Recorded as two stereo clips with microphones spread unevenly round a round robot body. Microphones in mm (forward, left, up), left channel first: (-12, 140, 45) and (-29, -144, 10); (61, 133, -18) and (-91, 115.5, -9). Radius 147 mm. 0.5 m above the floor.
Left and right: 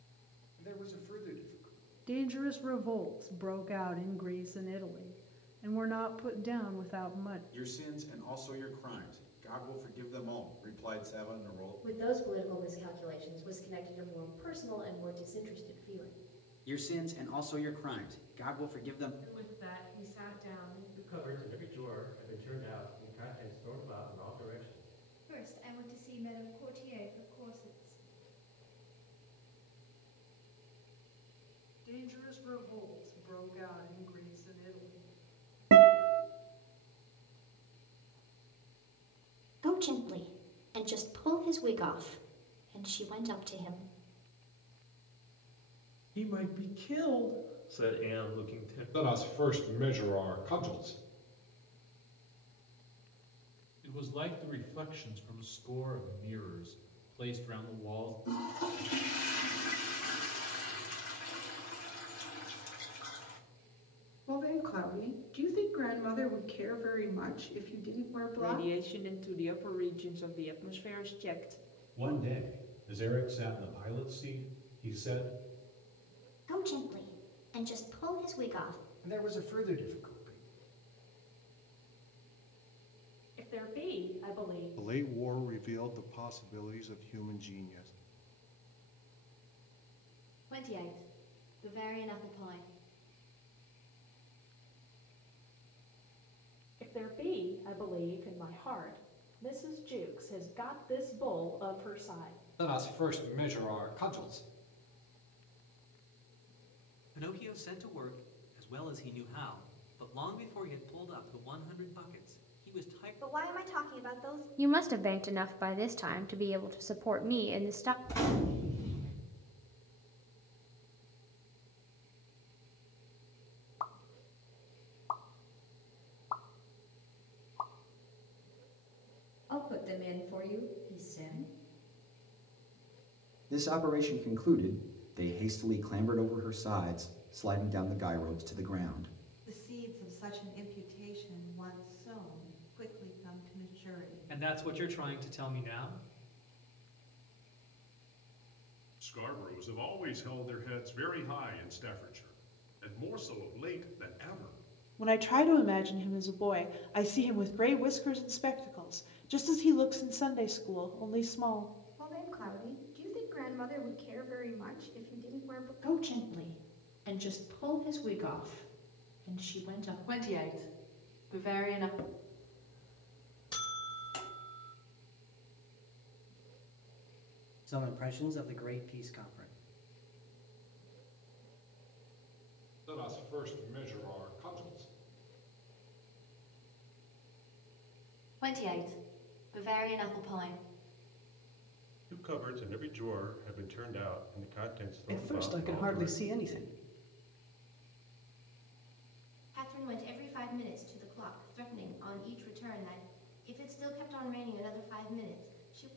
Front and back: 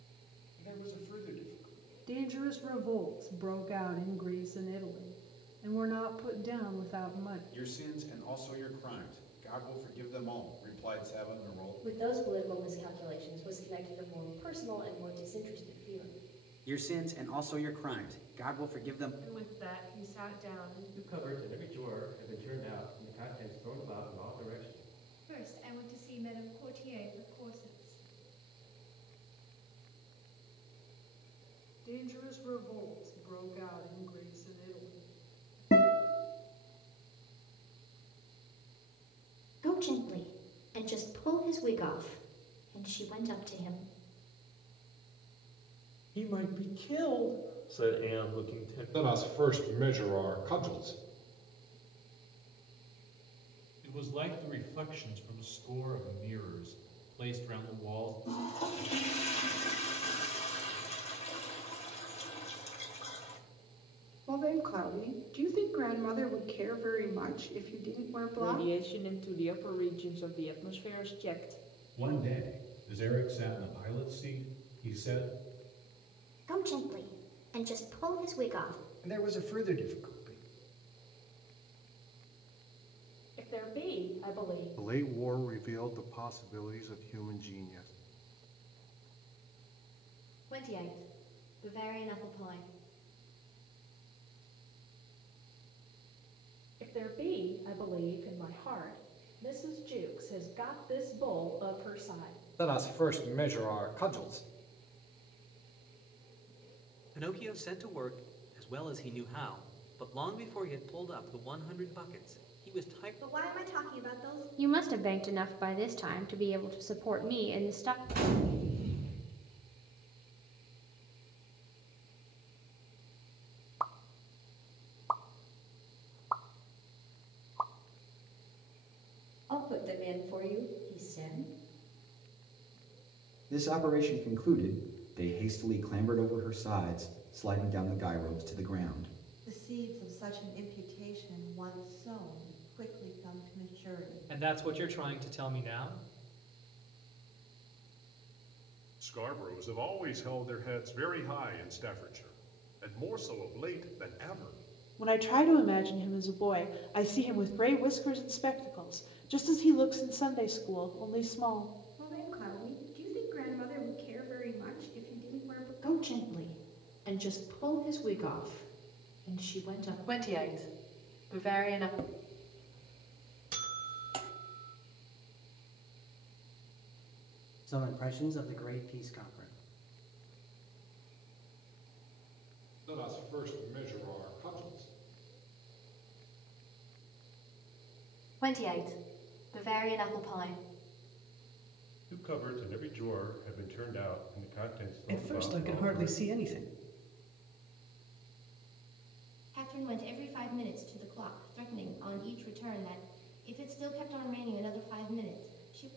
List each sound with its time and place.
0.6 s a man speaking: 30° left, 2.5 m
2.1 s a woman speaking: 155° right, 0.8 m
7.5 s a man speaking: 5° left, 2 m
11.8 s a woman speaking: 135° left, 3.5 m
16.7 s a man speaking: 115° left, 1.7 m
19.2 s a woman speaking: 100° left, 6 m
20.9 s a man speaking: 135° left, 4.5 m
25.3 s a woman speaking: 150° left, 6 m
31.9 s a woman speaking: 75° left, 5 m
35.7 s a guitar: 50° right, 0.6 m
39.6 s a woman speaking: 30° right, 1.2 m
46.1 s a man speaking: 60° left, 3 m
48.9 s a man speaking: 130° left, 2 m
53.8 s a man speaking: 160° left, 2.5 m
58.2 s a toilet flushing: 45° left, 1.7 m
64.3 s a woman speaking: 130° left, 2.5 m
68.4 s a woman speaking: 30° left, 1.1 m
72.0 s a man speaking: 155° right, 2.5 m
76.5 s a woman speaking: 115° left, 2 m
79.0 s a man speaking: 95° left, 4 m
83.4 s a woman speaking: 65° left, 2.5 m
84.8 s a man speaking: 45° left, 0.7 m
90.5 s a woman speaking: 35° left, 1.5 m
96.8 s a woman speaking: 170° left, 1.4 m
102.6 s a man speaking: 80° left, 1.5 m
107.2 s a man speaking: 90° left, 1.4 m
113.2 s a woman speaking: 175° right, 2.5 m
114.6 s a woman speaking: 140° right, 0.7 m
118.0 s a gunshot: 165° left, 3 m
123.8 s a pop: 95° left, 0.5 m
129.5 s a woman speaking: 140° left, 4.5 m
133.5 s a man speaking: 130° right, 1.3 m
139.5 s a woman speaking: 120° left, 5.5 m
144.3 s a man speaking: 145° left, 2.0 m
149.0 s a man speaking: 125° left, 1.8 m
155.0 s a woman speaking: 20° left, 0.8 m
162.0 s a woman speaking: straight behind, 4.5 m
165.8 s a woman speaking: 60° left, 2.5 m
170.1 s a woman speaking: 95° left, 2.5 m
172.0 s a crack: 130° left, 1.2 m
173.5 s a buzzer: 160° left, 2.5 m
177.7 s a man speaking: 35° left, 0.9 m
182.9 s a man speaking: straight behind, 5 m
188.4 s a woman speaking: 80° left, 3 m
192.1 s a man speaking: 30° right, 1.3 m
195.1 s a man speaking: 165° left, 2 m
199.5 s a woman speaking: 135° left, 6 m